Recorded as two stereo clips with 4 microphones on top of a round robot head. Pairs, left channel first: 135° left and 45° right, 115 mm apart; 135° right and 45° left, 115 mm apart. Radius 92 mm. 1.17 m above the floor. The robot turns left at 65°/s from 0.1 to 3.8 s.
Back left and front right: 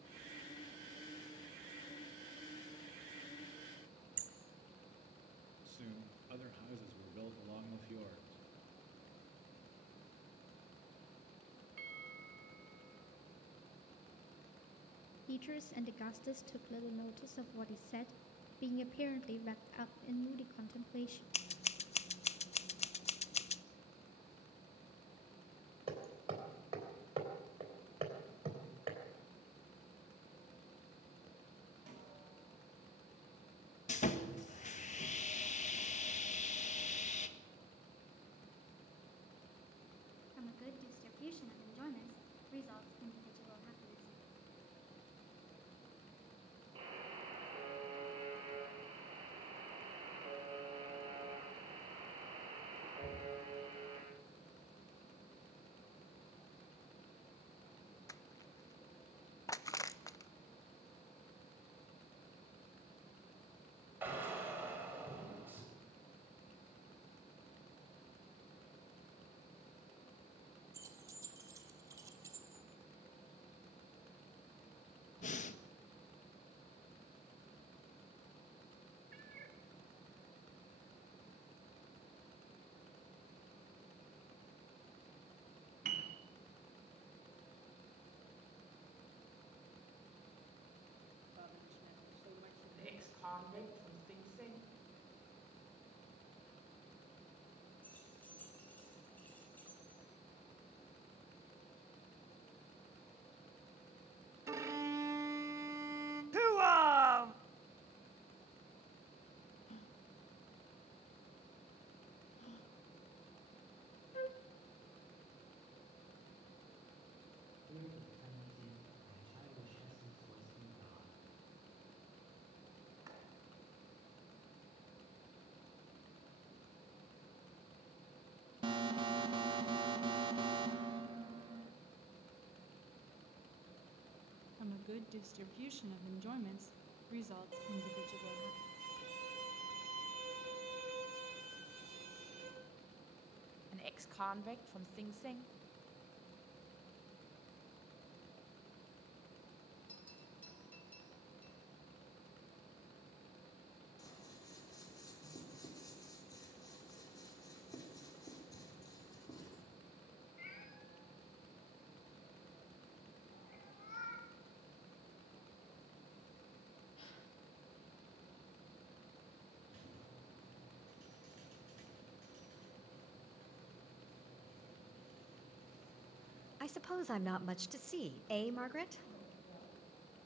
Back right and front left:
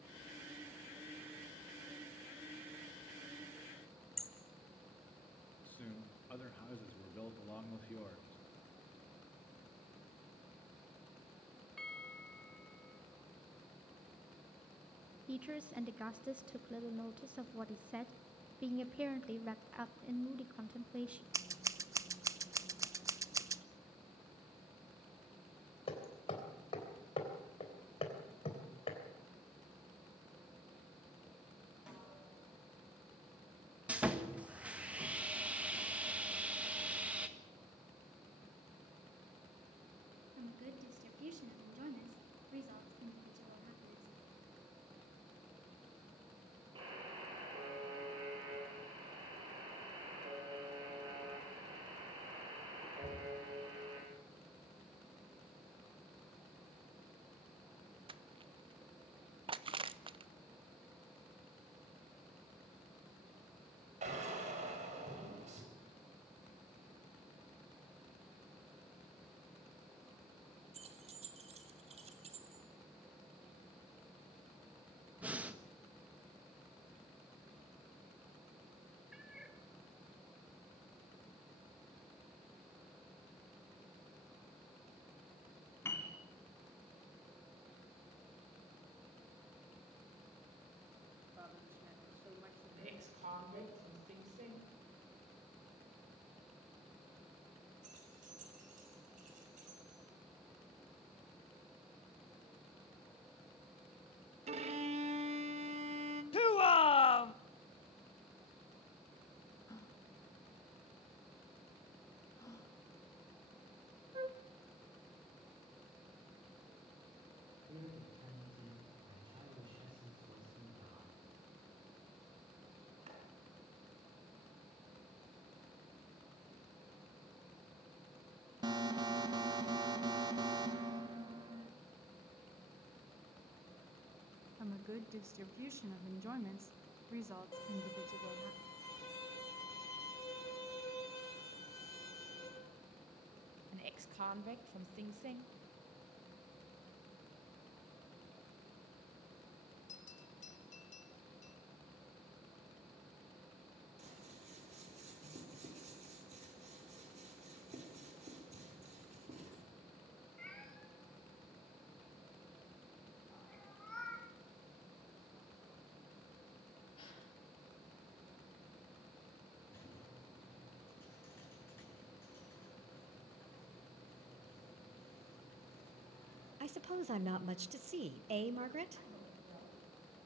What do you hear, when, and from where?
4.2 s hammering: 45° right, 1.8 m
5.7 s a man speaking: 55° right, 1.7 m
11.8 s a bell: 45° right, 3.5 m
15.3 s a woman speaking: 125° left, 0.6 m
21.3 s scissors: 110° left, 0.7 m
25.9 s hammering: 90° right, 3.5 m
31.9 s a snare drum: 35° right, 9.5 m
33.9 s sawing: 125° left, 1.7 m
40.4 s a woman speaking: 50° left, 2.5 m
46.8 s a buzzer: straight ahead, 6 m
53.0 s knocking: 90° left, 5.5 m
58.1 s crushing: 75° left, 0.9 m
64.0 s a drill: 25° left, 6 m
70.7 s keys jangling: 15° left, 2.5 m
75.2 s breathing: 125° left, 1.3 m
79.1 s a cat meowing: 35° right, 1.6 m
85.8 s a piano: 65° right, 2 m
91.4 s a woman speaking: 25° right, 3.5 m
92.7 s a woman speaking: 35° left, 5.5 m
97.8 s keys jangling: 55° left, 7 m
104.5 s a violin: 20° left, 1.2 m
106.3 s a shout: 115° right, 0.6 m
109.7 s a gasp: 160° left, 1.6 m
114.1 s a flute: 100° left, 0.6 m
117.7 s a man speaking: straight ahead, 4.5 m
123.1 s chopping: 15° left, 4.5 m
128.6 s an alarm: 5° right, 1.8 m
134.6 s a woman speaking: 20° right, 1.4 m
137.5 s a violin: 70° right, 8 m
143.7 s a woman speaking: 40° left, 0.9 m
149.9 s a bell: 150° right, 2.5 m
154.0 s scissors: 75° left, 4 m
160.4 s a cat meowing: 145° left, 3 m
167.0 s a gasp: straight behind, 4.5 m
169.7 s a squeak: 60° right, 8 m
176.6 s a woman speaking: 45° left, 1.1 m
178.9 s a woman speaking: 95° left, 8 m